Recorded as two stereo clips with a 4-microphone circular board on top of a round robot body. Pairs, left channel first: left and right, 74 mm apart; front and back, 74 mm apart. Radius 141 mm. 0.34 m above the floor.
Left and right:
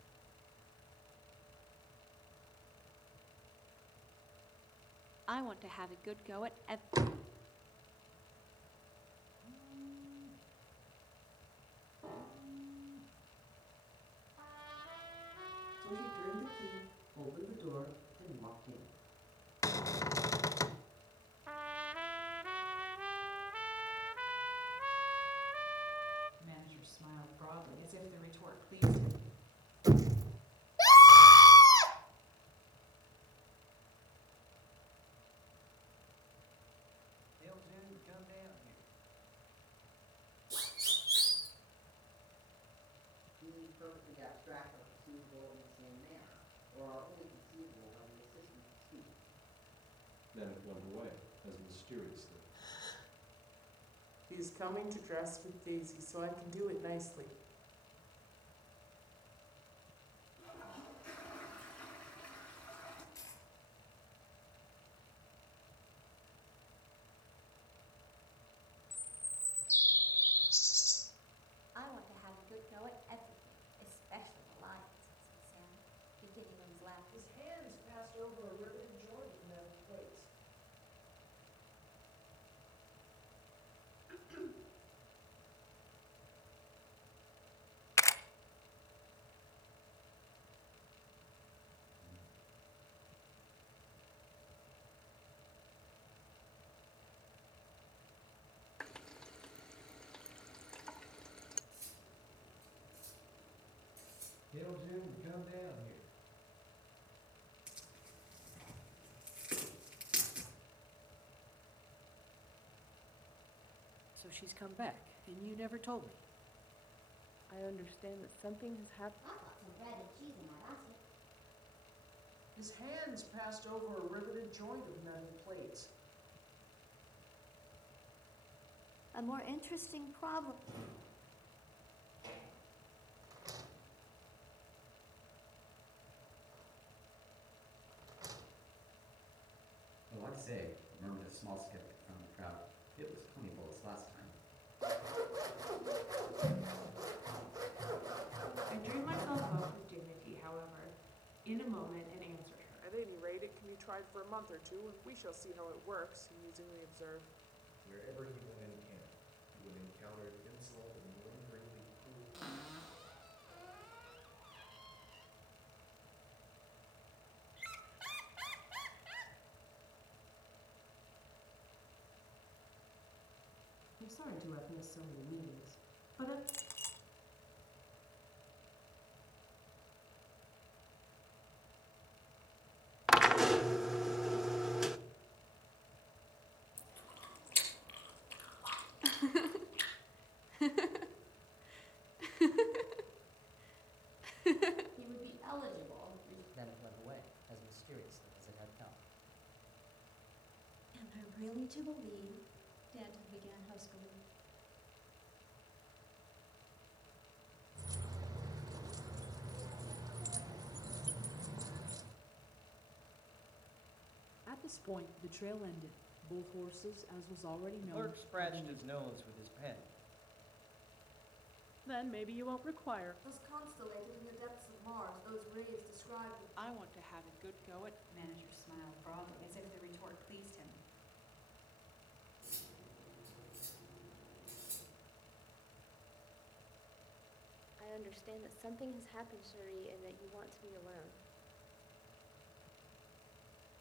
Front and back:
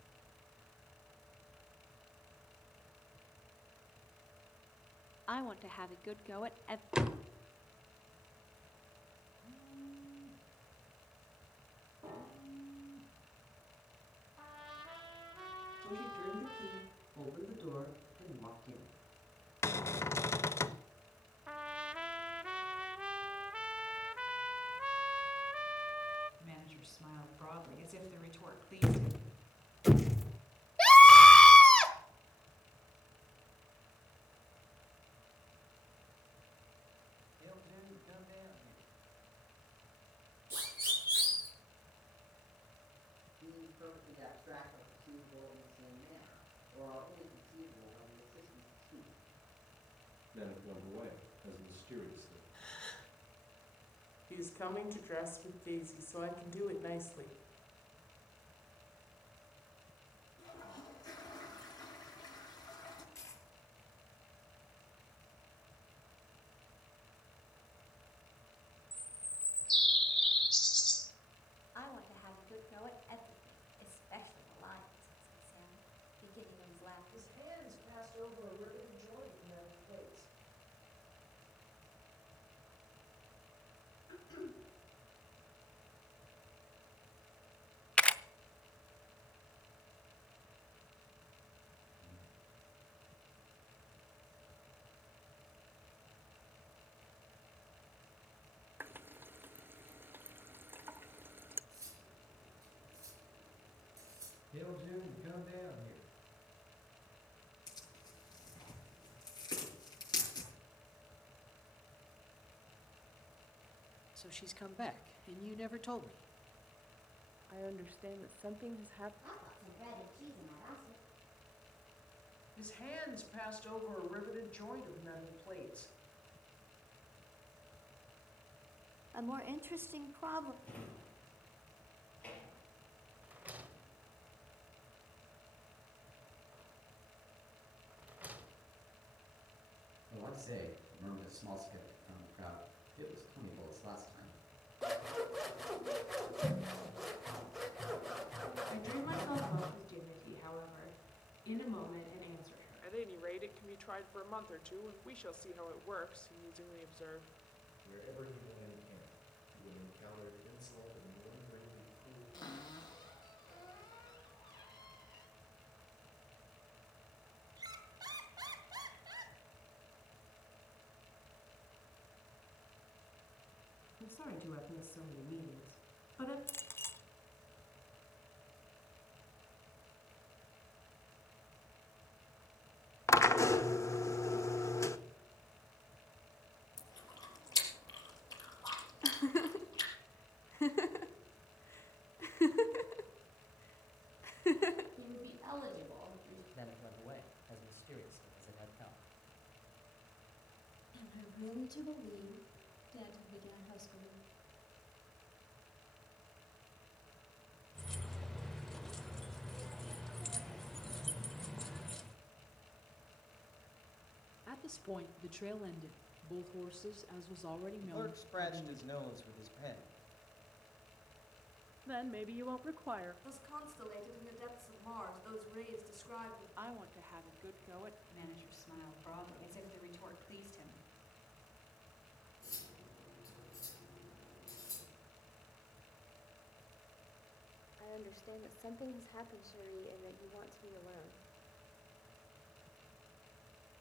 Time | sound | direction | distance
5.3 | a woman speaking | 30° right | 0.8 m
6.9 | a door slam | 100° right | 1.2 m
9.4 | a phone buzzing | 65° right | 3 m
12.0 | a piano | 135° right | 6.5 m
14.4 | a trumpet | 95° right | 3 m
15.8 | a woman speaking | 75° right | 6 m
19.6 | a cupboard door | 50° left | 0.6 m
21.5 | a trumpet | 130° right | 0.6 m
26.4 | a woman speaking | 85° right | 5 m
28.8 | a thud | 90° right | 0.6 m
30.8 | a scream | 75° left | 2 m
37.4 | a man speaking | 135° right | 4 m
40.5 | a siren | 120° right | 9.5 m
43.4 | a man speaking | 125° right | 6 m
50.3 | a man speaking | 120° right | 7 m
52.5 | a gasp | 75° left | 1.9 m
54.3 | a woman speaking | 50° right | 2.5 m
60.4 | a toilet flushing | 15° left | 4.5 m
63.1 | a dropped coin | 45° left | 2.5 m
68.9 | a bird | 75° left | 1.7 m
71.8 | a woman speaking | 45° right | 3.5 m
77.1 | a woman speaking | 140° right | 9.5 m
84.1 | throat clearing | 10° right | 2.5 m
88.0 | a camera shutter | 70° left | 0.8 m
92.0 | breathing | 60° right | 5.5 m
98.8 | a running tap | 160° left | 0.5 m
101.7 | cutlery clinking | 135° right | 5.5 m
104.5 | a man speaking | 95° right | 7 m
107.7 | tearing paper | 15° right | 7.5 m
114.2 | a man speaking | 75° right | 1.1 m
117.5 | a woman speaking | 135° left | 1.0 m
119.2 | a woman speaking | 105° right | 9.5 m
122.6 | a woman speaking | 70° right | 3.5 m
129.1 | a woman speaking | 135° left | 1.3 m
130.6 | a drawer | 70° right | 5.5 m
133.2 | a rattle | 115° right | 1.3 m
140.1 | a man speaking | 145° right | 9.5 m
144.8 | scissors | 95° right | 3 m
148.7 | a woman speaking | 25° right | 4.5 m
152.8 | a woman speaking | 70° right | 1.3 m
157.8 | a man speaking | 15° right | 8 m
162.3 | a cupboard door | straight ahead | 3 m
167.6 | a squeak | 160° right | 3 m
174.0 | a woman speaking | 55° left | 3.5 m
176.5 | a clink | 45° left | 0.7 m
183.1 | a drill | 10° right | 1.2 m
186.8 | chewing | 30° left | 3.5 m
189.0 | a giggle | 10° left | 1.4 m
195.0 | a woman speaking | 135° right | 4 m
196.5 | a man speaking | 50° right | 2.5 m
200.9 | a woman speaking | 10° right | 3.5 m
207.8 | keys jangling | 85° right | 1.1 m
214.5 | a woman speaking | 75° left | 1.2 m
217.8 | a man speaking | 25° right | 2 m
221.9 | a woman speaking | 155° left | 0.9 m
223.2 | a woman speaking | 85° right | 4 m
226.6 | a woman speaking | 175° left | 1.5 m
228.1 | a woman speaking | 35° left | 4 m
232.4 | cutlery clinking | 35° right | 5 m
237.8 | a woman speaking | straight ahead | 1.3 m